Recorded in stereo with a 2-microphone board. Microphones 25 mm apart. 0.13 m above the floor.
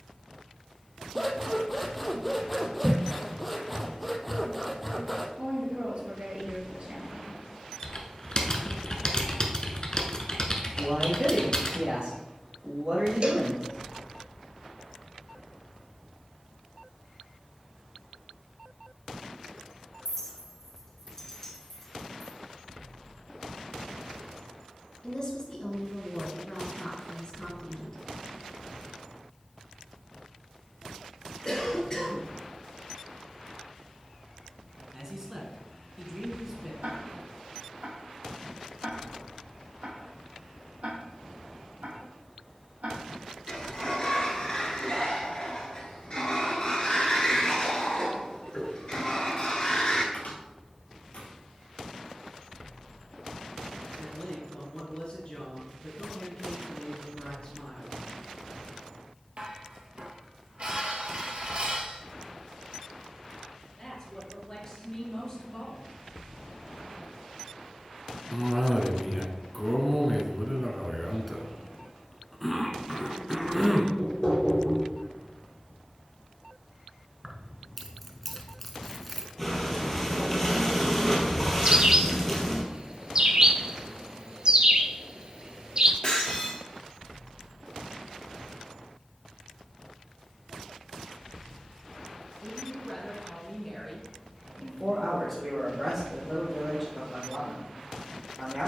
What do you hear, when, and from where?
1.1 s scissors: 5° right (ahead or behind), 0.8 m
5.4 s a woman speaking: 50° right (ahead or behind), 2.5 m
7.8 s typing on a keyboard: 35° left (ahead or behind), 0.9 m
10.8 s a man speaking: 45° right (ahead or behind), 3 m
13.2 s a cowbell: 45° right (ahead or behind), 0.7 m
20.1 s a clink: 20° left (ahead or behind), 0.7 m
25.0 s a woman speaking: 35° left (ahead or behind), 1.6 m
31.4 s a cough: 30° left (ahead or behind), 2.0 m
34.9 s a man speaking: 20° right (ahead or behind), 1.4 m
36.8 s ticking: 70° right (ahead or behind), 1.9 m
43.5 s a sliding door: 35° left (ahead or behind), 1.6 m
50.1 s a cupboard door: 65° left (ahead or behind), 1.6 m
54.0 s a man speaking: 40° left (ahead or behind), 1.7 m
59.4 s dishes clattering: 45° right (ahead or behind), 1.6 m
63.8 s a woman speaking: 35° left (ahead or behind), 2.5 m
68.3 s a cough: 5° right (ahead or behind), 1.1 m
74.0 s knocking: 35° left (ahead or behind), 1.7 m
77.2 s keys jangling: 5° left (ahead or behind), 0.8 m
79.4 s breathing: 10° left (ahead or behind), 1.5 m
81.6 s a bird: 35° right (ahead or behind), 0.6 m
86.0 s breaking glass: 40° left (ahead or behind), 2.5 m
92.4 s a woman speaking: 10° left (ahead or behind), 1.5 m
94.6 s a man speaking: 5° right (ahead or behind), 3 m